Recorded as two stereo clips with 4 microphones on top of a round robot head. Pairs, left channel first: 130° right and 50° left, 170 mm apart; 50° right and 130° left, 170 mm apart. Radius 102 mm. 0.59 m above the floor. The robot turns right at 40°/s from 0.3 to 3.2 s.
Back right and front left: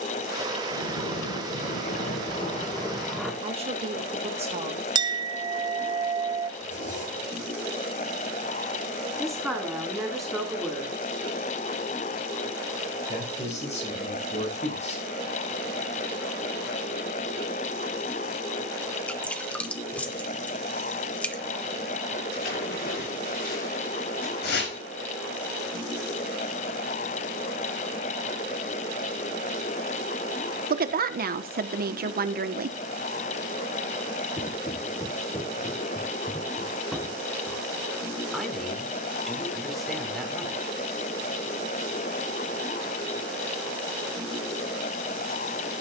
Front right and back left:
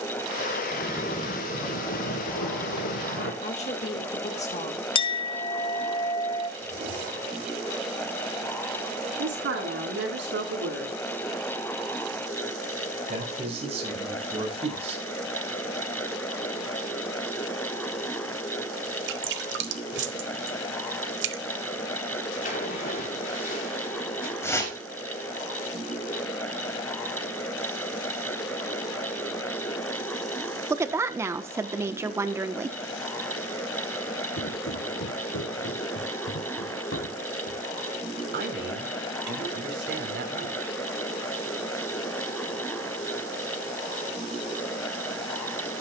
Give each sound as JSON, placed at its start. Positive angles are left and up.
{"t": 0.7, "sound": "snoring", "azimuth_deg": -140, "distance_m": 4.5}
{"t": 3.4, "sound": "a woman speaking", "azimuth_deg": 0, "distance_m": 1.9}
{"t": 5.0, "sound": "a clink", "azimuth_deg": -5, "distance_m": 0.5}
{"t": 6.6, "sound": "a zipper", "azimuth_deg": 180, "distance_m": 9.0}
{"t": 9.2, "sound": "a woman speaking", "azimuth_deg": 145, "distance_m": 9.0}
{"t": 13.1, "sound": "a man speaking", "azimuth_deg": 180, "distance_m": 5.5}
{"t": 19.1, "sound": "dripping", "azimuth_deg": 150, "distance_m": 1.0}
{"t": 22.3, "sound": "a splash", "azimuth_deg": -90, "distance_m": 5.5}
{"t": 24.4, "sound": "a whoosh", "azimuth_deg": -125, "distance_m": 4.5}
{"t": 30.7, "sound": "a woman speaking", "azimuth_deg": 55, "distance_m": 1.0}
{"t": 34.4, "sound": "footsteps", "azimuth_deg": -65, "distance_m": 1.1}
{"t": 38.3, "sound": "a man speaking", "azimuth_deg": 145, "distance_m": 3.5}